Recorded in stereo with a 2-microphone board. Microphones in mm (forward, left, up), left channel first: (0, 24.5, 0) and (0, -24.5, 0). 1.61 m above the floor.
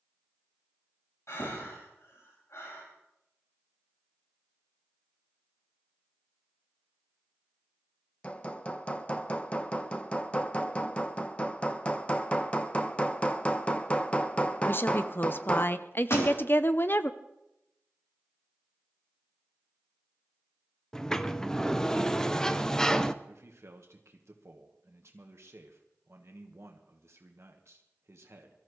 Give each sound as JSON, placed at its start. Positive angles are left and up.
{"t": 1.3, "sound": "breathing", "side_deg": 70, "distance_m": 4.0}
{"t": 8.2, "sound": "hammering", "side_deg": 25, "distance_m": 0.8}
{"t": 14.7, "sound": "a woman speaking", "side_deg": 45, "distance_m": 0.6}
{"t": 16.1, "sound": "a pop", "side_deg": 65, "distance_m": 3.5}
{"t": 20.9, "sound": "a sliding door", "side_deg": 15, "distance_m": 0.5}
{"t": 23.2, "sound": "a man speaking", "side_deg": -65, "distance_m": 1.4}